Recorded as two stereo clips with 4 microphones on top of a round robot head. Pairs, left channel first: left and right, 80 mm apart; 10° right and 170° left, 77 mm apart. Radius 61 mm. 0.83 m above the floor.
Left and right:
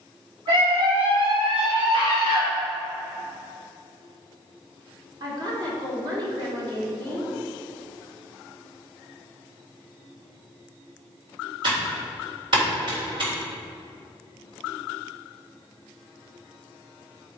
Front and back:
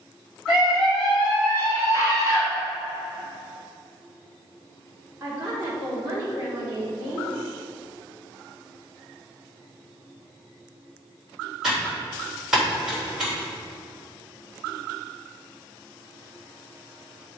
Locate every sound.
0.5 s a scream: 110° right, 2 m; by 2.4 s 60° right, 2.5 m
5.2 s a woman speaking: 125° right, 3 m
11.6 s typing on a keyboard: 110° right, 3 m